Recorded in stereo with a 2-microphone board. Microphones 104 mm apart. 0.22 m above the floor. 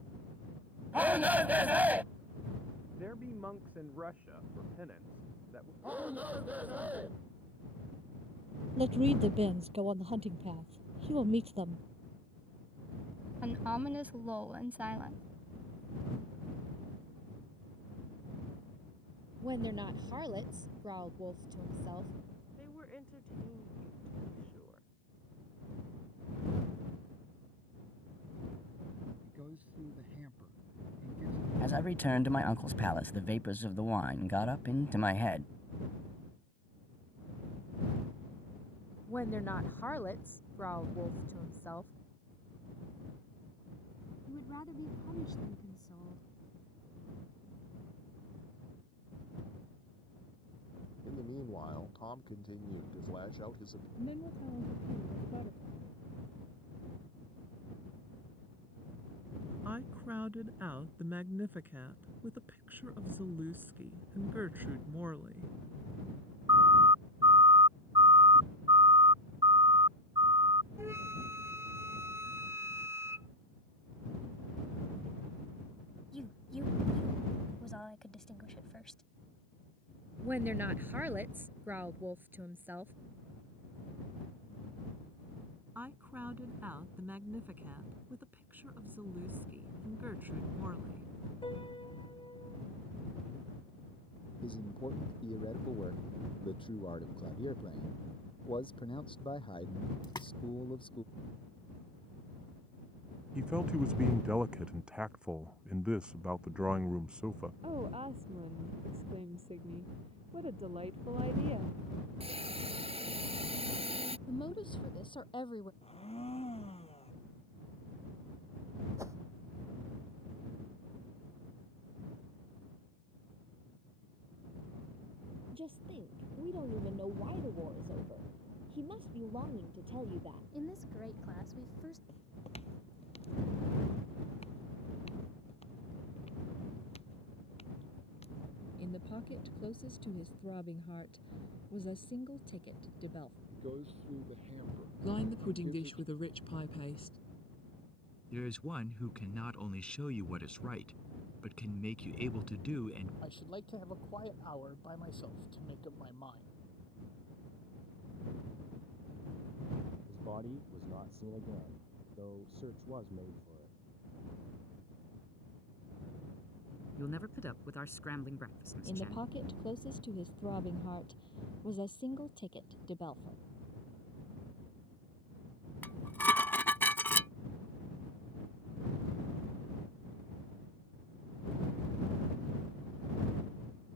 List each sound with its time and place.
0.9 s a shout: 15° right (ahead or behind)
2.9 s a man speaking: 15° right (ahead or behind)
5.8 s a shout: 15° right (ahead or behind)
8.8 s a woman speaking: 75° right (ahead or behind)
13.4 s a woman speaking: 15° right (ahead or behind)
19.4 s a woman speaking: 40° right (ahead or behind)
22.6 s a woman speaking: 10° left (ahead or behind)
29.2 s a man speaking: 15° right (ahead or behind)
31.6 s a man speaking: 20° left (ahead or behind)
39.1 s a woman speaking: 20° left (ahead or behind)
44.3 s a woman speaking: 40° left (ahead or behind)
51.0 s a man speaking: 50° left (ahead or behind)
54.0 s a woman speaking: 65° left (ahead or behind)
59.6 s a woman speaking: 20° right (ahead or behind)
66.5 s a siren: 40° right (ahead or behind); by 70.7 s 45° right (ahead or behind)
70.8 s a flute: 25° right (ahead or behind)
76.1 s a woman speaking: 5° left (ahead or behind)
80.2 s a woman speaking: 20° right (ahead or behind)
85.8 s a woman speaking: 20° right (ahead or behind)
91.4 s a piano: 55° left (ahead or behind)
94.4 s a man speaking: 55° left (ahead or behind)
100.0 s a splash: 45° left (ahead or behind)
103.3 s a man speaking: 10° right (ahead or behind)
107.6 s a woman speaking: 70° right (ahead or behind)
112.2 s a hiss: 70° right (ahead or behind)
114.3 s a woman speaking: 55° left (ahead or behind)
115.8 s a blender: 75° left (ahead or behind)
119.0 s a whoosh: 30° right (ahead or behind)
125.5 s a woman speaking: 55° right (ahead or behind)
130.5 s a woman speaking: centre (ahead or behind)
132.1 s footsteps: 75° left (ahead or behind)
138.8 s a woman speaking: 60° left (ahead or behind)
143.5 s a man speaking: 85° right
145.0 s a woman speaking: 65° left (ahead or behind)
148.3 s a man speaking: 10° left (ahead or behind)
153.2 s a man speaking: 55° left (ahead or behind)
160.1 s a man speaking: 70° right (ahead or behind)
167.0 s a man speaking: 25° left (ahead or behind)
168.8 s a woman speaking: 50° left (ahead or behind)
175.8 s dishes clattering: 20° left (ahead or behind)